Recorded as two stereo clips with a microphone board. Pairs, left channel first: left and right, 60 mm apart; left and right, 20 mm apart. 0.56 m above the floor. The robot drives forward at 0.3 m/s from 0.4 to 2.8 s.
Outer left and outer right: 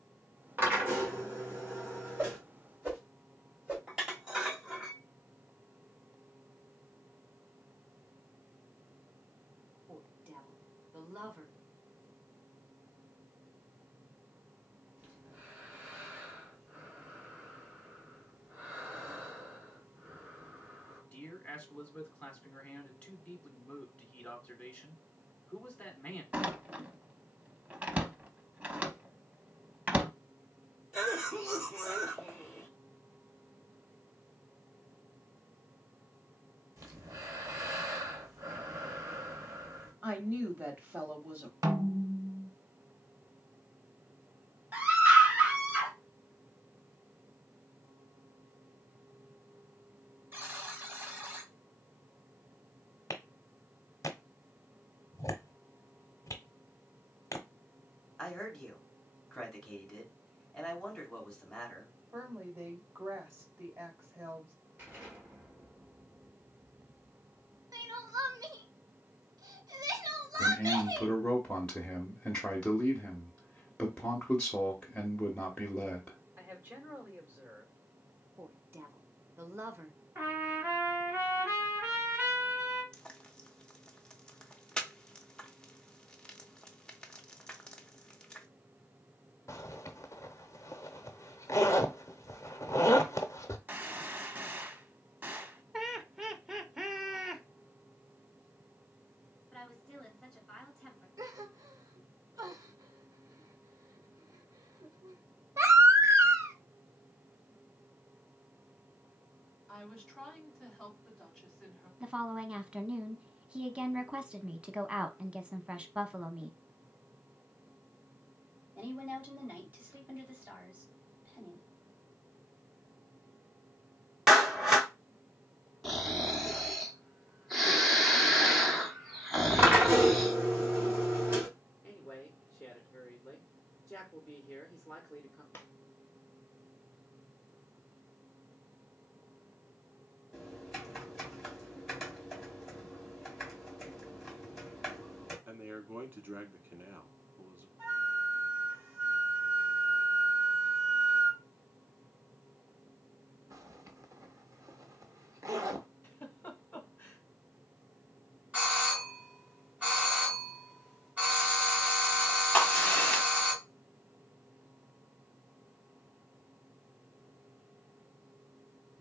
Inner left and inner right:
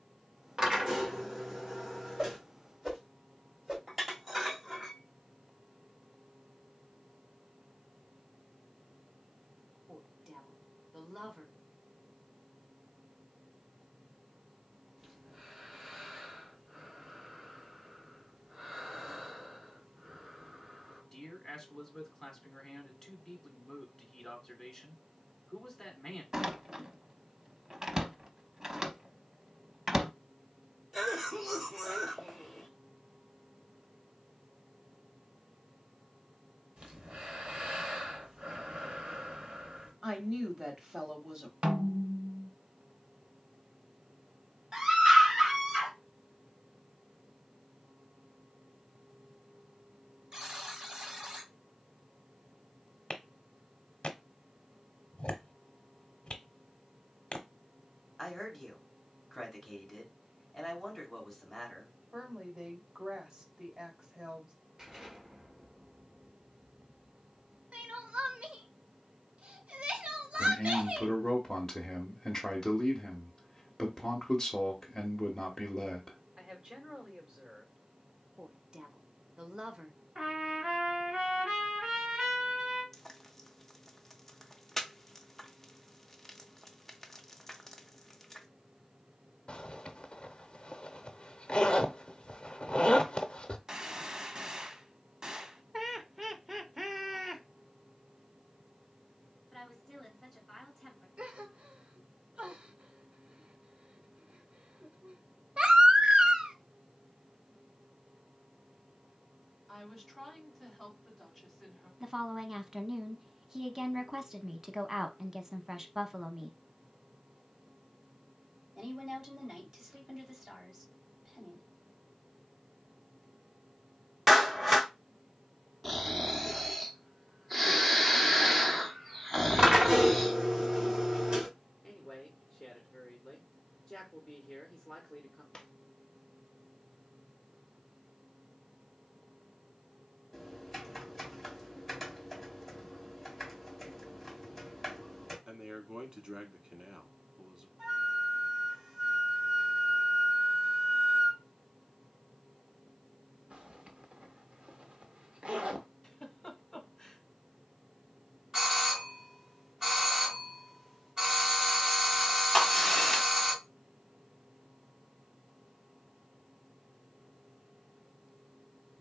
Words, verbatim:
Poor devil, the lover. Dear, asked Elizabeth, clasping her hand and too deeply moved to heed observation. Who was that man? I knew that fellow was a... I heard you, cried the katydid, and I wondered what was the matter. Firmly they grasped the axe helves. They don't love me! They don't love me! Then Anne put a rope onto him and tried to lead him, but Pont would sulk and would not be led. I have generally observed... Poor devil, the lover. I was trying to help the Duchess in her... The following afternoon, he again requested me to go out and get some fresh buffalo meat. Then he went out in the night to sleep under the stars, penning. Anyway, she added hurriedly, Jack will be here. He's likely to come... And they are going to drag the canal. Elizabeth.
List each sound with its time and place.
0.6 s a drill: 35° right (ahead or behind), 1.8 m; by 2.4 s 30° right (ahead or behind), 2.5 m
2.2 s a whoosh: 30° right (ahead or behind), 2 m; by 3.8 s 25° right (ahead or behind), 2 m
3.9 s dishes clattering: 15° right (ahead or behind), 1.6 m
9.9 s a woman speaking: 25° right (ahead or behind), 1.4 m
15.0 s breathing: 25° right (ahead or behind), 1.9 m
21.1 s a man speaking: 20° left (ahead or behind), 1.5 m
26.3 s a door slam: 25° right (ahead or behind), 0.6 m
30.9 s a cough: 15° right (ahead or behind), 2 m
36.8 s breathing: 60° right (ahead or behind), 1.2 m
40.0 s a woman speaking: 30° right (ahead or behind), 1.2 m
41.6 s a snare drum: 85° right, 1.1 m
44.7 s a scream: 30° right (ahead or behind), 1.3 m
50.3 s a buzzer: 35° right (ahead or behind), 1.5 m
53.1 s a clap: 60° left (ahead or behind), 0.8 m
58.2 s a man speaking: 5° left (ahead or behind), 2 m
62.1 s a woman speaking: 45° right (ahead or behind), 1.4 m
64.8 s an explosion: 35° right (ahead or behind), 2 m
67.7 s crying: 85° right, 0.8 m
70.4 s a man speaking: 15° left (ahead or behind), 1.0 m
76.4 s a man speaking: 35° right (ahead or behind), 1.6 m
78.4 s a woman speaking: 45° right (ahead or behind), 0.8 m
80.2 s a trumpet: 40° right (ahead or behind), 2 m
82.9 s frying: 15° left (ahead or behind), 0.7 m
89.5 s a zipper: 55° left (ahead or behind), 0.7 m
93.7 s a gunshot: 35° right (ahead or behind), 0.5 m
95.7 s laughter: 10° right (ahead or behind), 0.7 m
99.5 s a woman speaking: 5° left (ahead or behind), 2.5 m
101.2 s a gasp: 80° right, 0.6 m
105.6 s a baby crying: 55° right (ahead or behind), 0.7 m
109.7 s a woman speaking: 5° right (ahead or behind), 2.5 m
112.0 s a woman speaking: 20° right (ahead or behind), 0.7 m
118.8 s a woman speaking: 25° right (ahead or behind), 3 m
124.3 s a clap: 5° right (ahead or behind), 1.2 m
125.8 s snoring: centre (ahead or behind), 1.0 m
129.6 s a drill: 35° right (ahead or behind), 1.7 m
131.8 s a man speaking: 10° left (ahead or behind), 1.2 m
135.5 s a pop: 40° left (ahead or behind), 1.0 m
140.3 s typing on a keyboard: centre (ahead or behind), 1.7 m
145.5 s a man speaking: 35° right (ahead or behind), 0.8 m
147.8 s a flute: 25° right (ahead or behind), 3 m
153.5 s a zipper: 60° right (ahead or behind), 0.7 m
156.0 s a giggle: 30° left (ahead or behind), 1.3 m
158.5 s a doorbell: 20° right (ahead or behind), 2.5 m
162.5 s a crack: 20° left (ahead or behind), 1.4 m